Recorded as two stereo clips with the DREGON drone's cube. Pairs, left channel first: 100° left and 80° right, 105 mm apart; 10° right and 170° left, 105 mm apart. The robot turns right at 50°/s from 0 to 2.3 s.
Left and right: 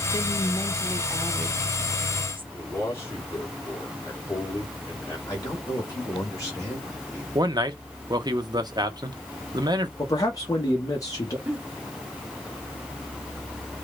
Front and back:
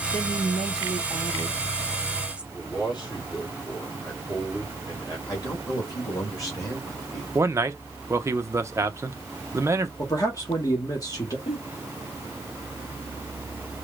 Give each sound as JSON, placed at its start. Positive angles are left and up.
{"t": 0.1, "sound": "a woman speaking", "azimuth_deg": 140, "distance_m": 1.0}
{"t": 2.5, "sound": "a man speaking", "azimuth_deg": 35, "distance_m": 3.5}
{"t": 5.3, "sound": "a man speaking", "azimuth_deg": 45, "distance_m": 3.5}
{"t": 7.3, "sound": "a man speaking", "azimuth_deg": -125, "distance_m": 0.9}
{"t": 10.0, "sound": "a man speaking", "azimuth_deg": 45, "distance_m": 1.3}
{"t": 11.5, "sound": "a giggle", "azimuth_deg": 0, "distance_m": 1.7}